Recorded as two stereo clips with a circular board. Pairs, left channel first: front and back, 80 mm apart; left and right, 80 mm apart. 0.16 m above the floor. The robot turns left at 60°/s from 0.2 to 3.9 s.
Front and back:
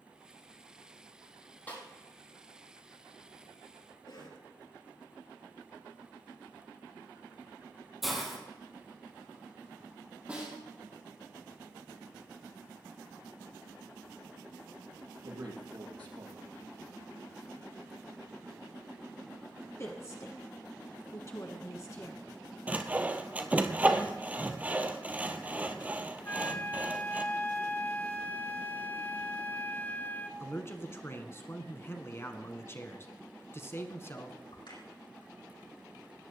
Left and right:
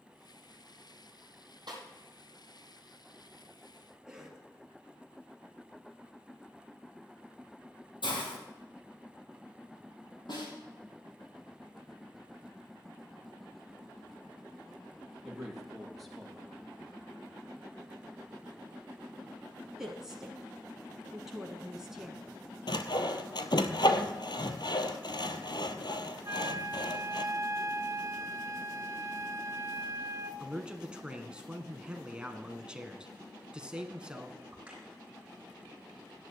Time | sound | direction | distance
1.7 | a snare drum | 70° right | 6.5 m
4.1 | a cough | 10° right | 3 m
8.0 | a hiss | 95° left | 3.5 m
10.3 | a snare drum | 105° left | 5 m
15.2 | a man speaking | straight behind | 3.5 m
19.8 | a woman speaking | 10° right | 1.2 m
22.7 | sawing | 110° left | 0.9 m
26.2 | a flute | 60° right | 0.6 m
30.4 | a man speaking | 20° right | 1.5 m
34.5 | a crack | 15° right | 4.5 m